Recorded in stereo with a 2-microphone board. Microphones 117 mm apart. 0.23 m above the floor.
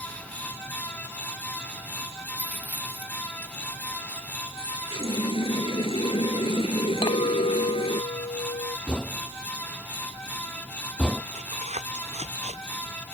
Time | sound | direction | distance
2.4 | keys jangling | 15° left (ahead or behind) | ?
4.6 | a running tap | 55° left (ahead or behind) | ?
7.0 | a clink | 45° left (ahead or behind) | ?
8.9 | knocking | 5° left (ahead or behind) | ?
11.3 | tearing paper | 65° right (ahead or behind) | ?